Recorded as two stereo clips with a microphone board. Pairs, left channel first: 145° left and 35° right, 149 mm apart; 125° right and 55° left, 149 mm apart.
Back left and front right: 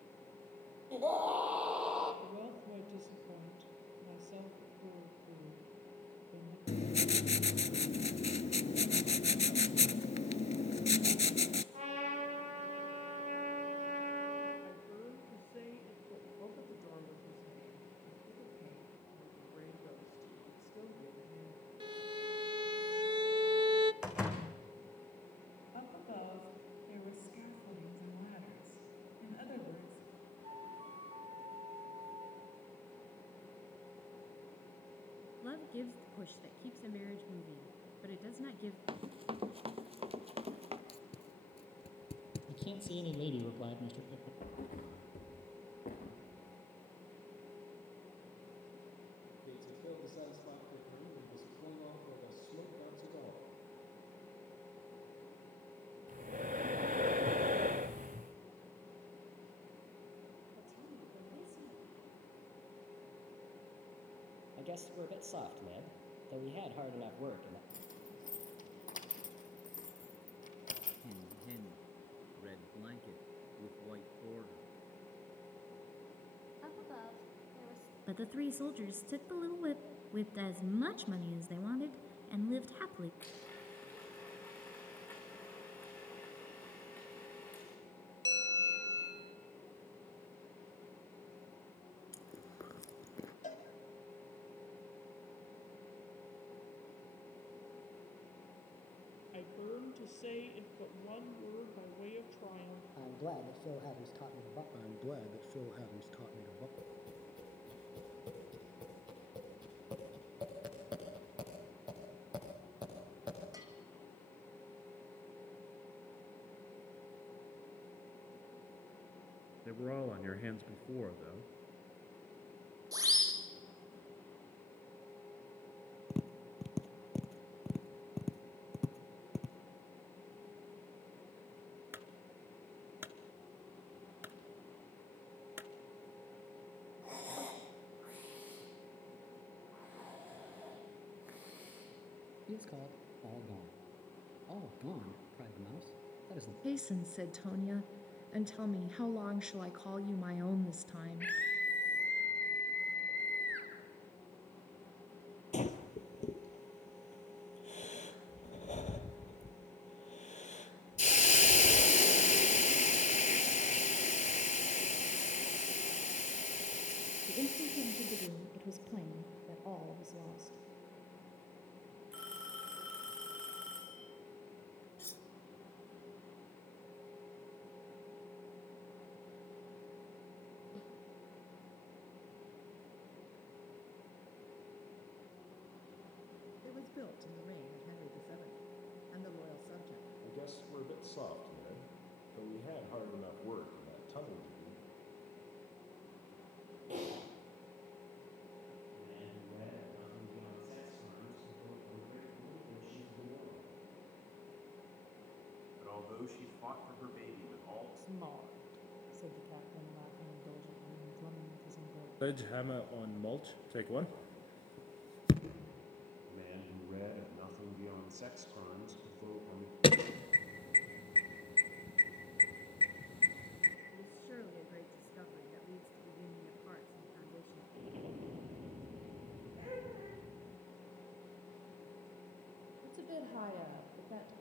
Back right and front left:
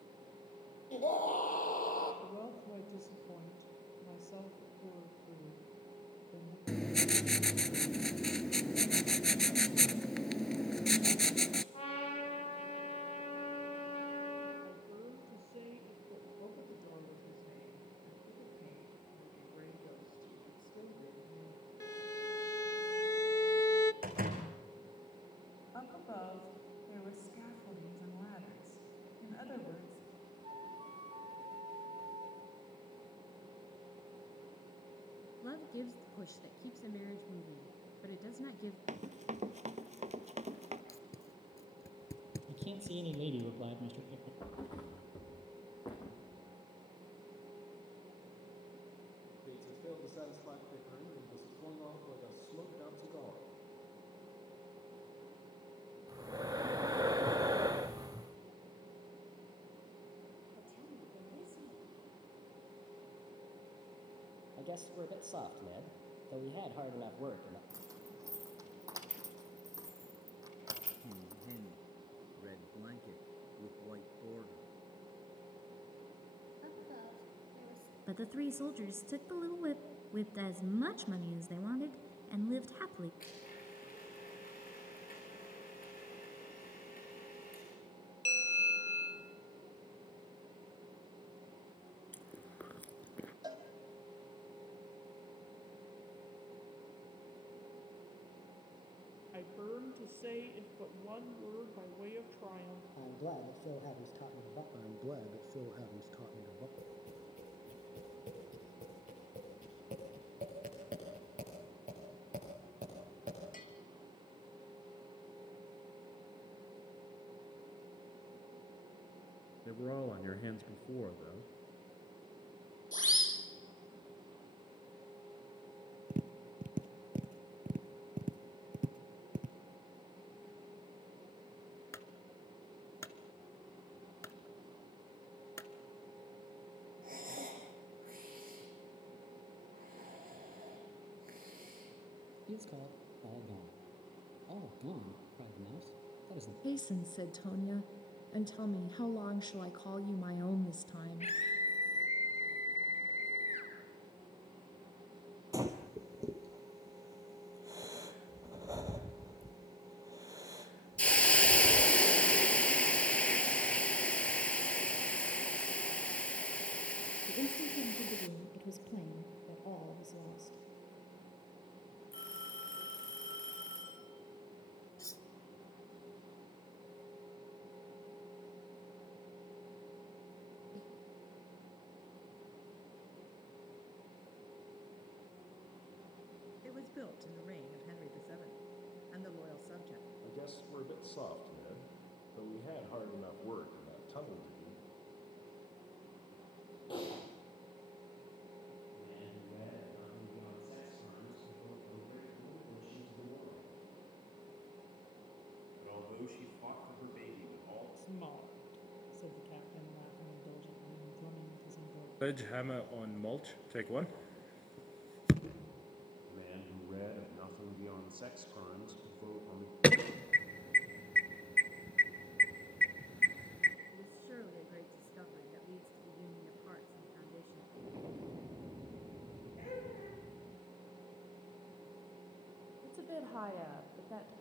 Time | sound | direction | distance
0.9 | a scream | 110° right | 3 m
2.2 | a woman speaking | 55° right | 3.5 m
6.7 | writing | 150° left | 0.6 m
11.7 | a trumpet | 75° right | 9.5 m
14.6 | a woman speaking | 75° left | 1.5 m
16.4 | a woman speaking | 145° right | 7 m
21.8 | a violin | 70° right | 0.6 m
24.0 | a door slam | 50° left | 4.5 m
25.7 | a woman speaking | 170° left | 9 m
30.4 | a flute | 10° left | 1.2 m
35.4 | a woman speaking | 160° right | 1.1 m
38.9 | running footsteps | 20° left | 1.1 m
40.9 | tape being pulled | 175° left | 1.5 m
42.5 | a man speaking | 95° left | 3.5 m
44.4 | a thud | 175° left | 5.5 m
49.4 | a man speaking | 165° left | 4.5 m
56.1 | breathing | 10° right | 1.4 m
60.5 | a woman speaking | 5° left | 7.5 m
64.6 | a man speaking | straight ahead | 2.5 m
67.7 | keys jangling | 125° left | 3.5 m
71.0 | a man speaking | 30° left | 1.1 m
76.6 | a woman speaking | 50° left | 4.5 m
78.1 | a woman speaking | 15° left | 1.0 m
83.2 | a blender | 140° right | 5.5 m
88.2 | a bell | 90° right | 2.5 m
92.1 | chewing | 170° left | 1.0 m
93.4 | a cowbell | 120° left | 3 m
99.3 | a woman speaking | 125° left | 2.5 m
103.0 | a man speaking | 155° right | 4 m
104.7 | a man speaking | 55° left | 1.2 m
106.8 | tapping | 25° left | 9 m
113.5 | a bell | 100° right | 2 m
119.7 | a man speaking | 145° right | 1.4 m
122.9 | a siren | 100° right | 6.5 m
126.1 | tapping | 55° left | 0.5 m
131.9 | a clunk | 85° right | 1.0 m
137.0 | breathing | 45° left | 6 m
142.5 | a man speaking | 40° left | 2.5 m
146.6 | a woman speaking | 115° right | 1.1 m
151.2 | a scream | 140° right | 2.0 m
155.5 | breathing | 120° left | 1.9 m
161.0 | a hiss | 155° left | 0.9 m
167.3 | a woman speaking | 120° right | 2.5 m
172.1 | a phone ringing | 120° right | 6.5 m
175.0 | cutlery clinking | 160° right | 0.8 m
180.8 | a snare drum | 65° left | 2.5 m
186.6 | a woman speaking | 145° left | 1.6 m
190.2 | a man speaking | 170° right | 4.5 m
196.9 | typing on a keyboard | 70° right | 8 m
198.9 | a man speaking | 80° right | 8.5 m
205.8 | a man speaking | 35° left | 7.5 m
208.0 | a woman speaking | 95° right | 2.5 m
212.2 | hammering | 150° left | 1.3 m
216.3 | a man speaking | straight ahead | 5 m
219.8 | an alarm | 160° left | 1.4 m
223.9 | a woman speaking | 100° left | 1.5 m
227.7 | an explosion | 10° right | 1.6 m
229.6 | laughter | 90° right | 9 m
232.8 | a woman speaking | 20° right | 3.5 m